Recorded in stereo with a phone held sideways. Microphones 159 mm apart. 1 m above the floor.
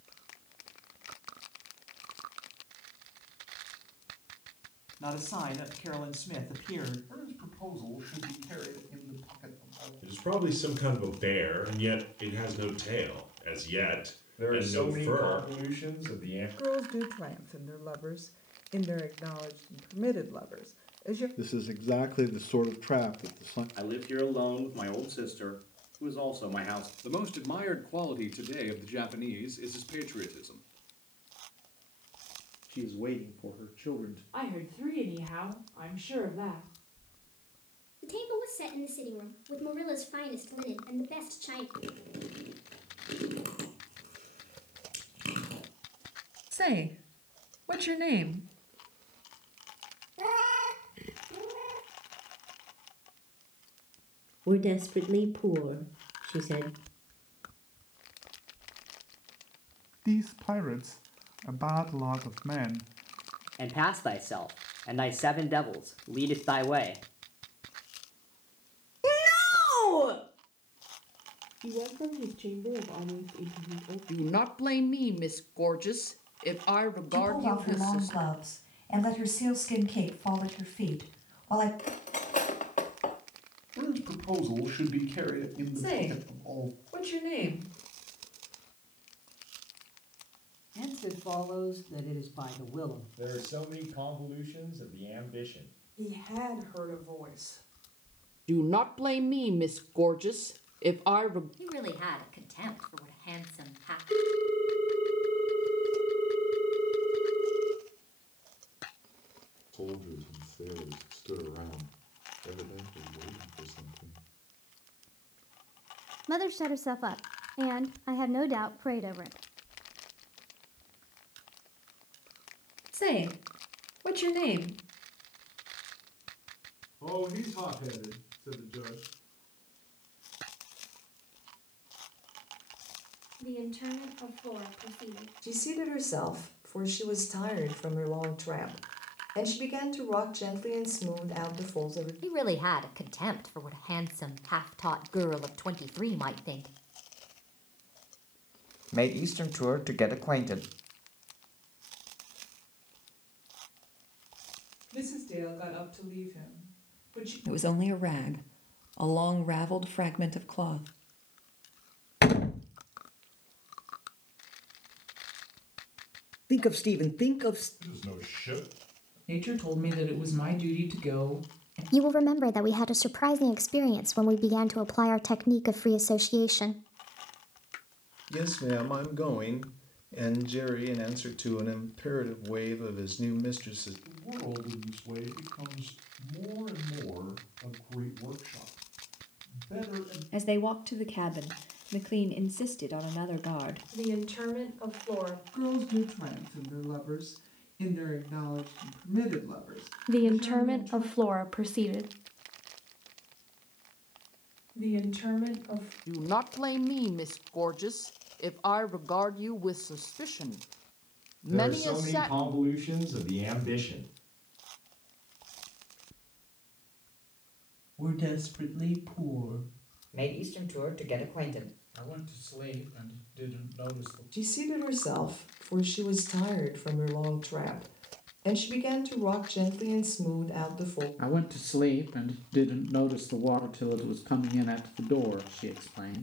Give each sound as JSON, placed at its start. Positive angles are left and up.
{"t": 5.0, "sound": "a man speaking", "side_deg": 40, "distance_m": 3.0}
{"t": 7.1, "sound": "a man speaking", "side_deg": -10, "distance_m": 6.5}
{"t": 10.0, "sound": "a man speaking", "side_deg": -50, "distance_m": 4.0}
{"t": 14.4, "sound": "a man speaking", "side_deg": 85, "distance_m": 5.0}
{"t": 16.6, "sound": "a woman speaking", "side_deg": 20, "distance_m": 1.0}
{"t": 21.4, "sound": "a man speaking", "side_deg": 55, "distance_m": 1.0}
{"t": 23.8, "sound": "a man speaking", "side_deg": 60, "distance_m": 2.5}
{"t": 27.0, "sound": "a man speaking", "side_deg": 60, "distance_m": 1.6}
{"t": 32.7, "sound": "a man speaking", "side_deg": 65, "distance_m": 1.4}
{"t": 34.3, "sound": "a woman speaking", "side_deg": -30, "distance_m": 2.5}
{"t": 38.0, "sound": "a woman speaking", "side_deg": 60, "distance_m": 3.0}
{"t": 41.8, "sound": "chewing", "side_deg": -50, "distance_m": 3.0}
{"t": 46.5, "sound": "a woman speaking", "side_deg": -80, "distance_m": 0.9}
{"t": 50.2, "sound": "a cat meowing", "side_deg": -50, "distance_m": 0.5}
{"t": 54.5, "sound": "a woman speaking", "side_deg": -45, "distance_m": 1.0}
{"t": 60.0, "sound": "a man speaking", "side_deg": -5, "distance_m": 0.8}
{"t": 63.6, "sound": "a man speaking", "side_deg": 10, "distance_m": 0.9}
{"t": 69.0, "sound": "a shout", "side_deg": 20, "distance_m": 1.1}
{"t": 71.6, "sound": "a woman speaking", "side_deg": -40, "distance_m": 1.3}
{"t": 74.1, "sound": "a woman speaking", "side_deg": 65, "distance_m": 0.9}
{"t": 77.1, "sound": "a woman speaking", "side_deg": 50, "distance_m": 5.5}
{"t": 81.8, "sound": "cutlery clinking", "side_deg": 50, "distance_m": 0.9}
{"t": 83.8, "sound": "a man speaking", "side_deg": -45, "distance_m": 3.0}
{"t": 85.8, "sound": "a woman speaking", "side_deg": 50, "distance_m": 4.0}
{"t": 90.8, "sound": "a man speaking", "side_deg": 35, "distance_m": 2.0}
{"t": 93.2, "sound": "a man speaking", "side_deg": -50, "distance_m": 4.5}
{"t": 96.0, "sound": "a woman speaking", "side_deg": -25, "distance_m": 4.0}
{"t": 98.5, "sound": "a woman speaking", "side_deg": -35, "distance_m": 0.6}
{"t": 101.6, "sound": "a woman speaking", "side_deg": 80, "distance_m": 2.5}
{"t": 104.1, "sound": "a ringtone", "side_deg": -45, "distance_m": 4.5}
{"t": 109.7, "sound": "a man speaking", "side_deg": 35, "distance_m": 2.5}
{"t": 116.3, "sound": "a woman speaking", "side_deg": -20, "distance_m": 0.5}
{"t": 122.9, "sound": "a woman speaking", "side_deg": 65, "distance_m": 1.9}
{"t": 127.0, "sound": "a man speaking", "side_deg": 40, "distance_m": 3.0}
{"t": 133.4, "sound": "a woman speaking", "side_deg": 65, "distance_m": 3.5}
{"t": 135.4, "sound": "a woman speaking", "side_deg": 20, "distance_m": 3.0}
{"t": 142.2, "sound": "a woman speaking", "side_deg": 20, "distance_m": 1.1}
{"t": 148.9, "sound": "a man speaking", "side_deg": 20, "distance_m": 1.2}
{"t": 154.9, "sound": "a woman speaking", "side_deg": -35, "distance_m": 3.5}
{"t": 157.4, "sound": "a woman speaking", "side_deg": 45, "distance_m": 1.0}
{"t": 162.2, "sound": "a door slam", "side_deg": 75, "distance_m": 0.6}
{"t": 166.5, "sound": "a man speaking", "side_deg": 75, "distance_m": 1.0}
{"t": 167.8, "sound": "a man speaking", "side_deg": 55, "distance_m": 7.0}
{"t": 169.3, "sound": "a woman speaking", "side_deg": -45, "distance_m": 6.5}
{"t": 171.9, "sound": "a woman speaking", "side_deg": 20, "distance_m": 0.5}
{"t": 178.3, "sound": "a man speaking", "side_deg": 30, "distance_m": 1.2}
{"t": 184.1, "sound": "a man speaking", "side_deg": -40, "distance_m": 2.5}
{"t": 190.3, "sound": "a woman speaking", "side_deg": 45, "distance_m": 1.1}
{"t": 193.9, "sound": "a woman speaking", "side_deg": 5, "distance_m": 4.5}
{"t": 195.5, "sound": "a woman speaking", "side_deg": 50, "distance_m": 6.5}
{"t": 200.1, "sound": "a woman speaking", "side_deg": -5, "distance_m": 1.2}
{"t": 204.8, "sound": "a woman speaking", "side_deg": 85, "distance_m": 3.5}
{"t": 206.1, "sound": "a woman speaking", "side_deg": 20, "distance_m": 0.5}
{"t": 211.5, "sound": "a man speaking", "side_deg": -20, "distance_m": 7.5}
{"t": 218.0, "sound": "a woman speaking", "side_deg": -35, "distance_m": 7.0}
{"t": 220.1, "sound": "a man speaking", "side_deg": 45, "distance_m": 3.5}
{"t": 221.9, "sound": "a man speaking", "side_deg": 70, "distance_m": 4.0}
{"t": 224.3, "sound": "a woman speaking", "side_deg": 30, "distance_m": 3.0}
{"t": 231.2, "sound": "a man speaking", "side_deg": 80, "distance_m": 1.1}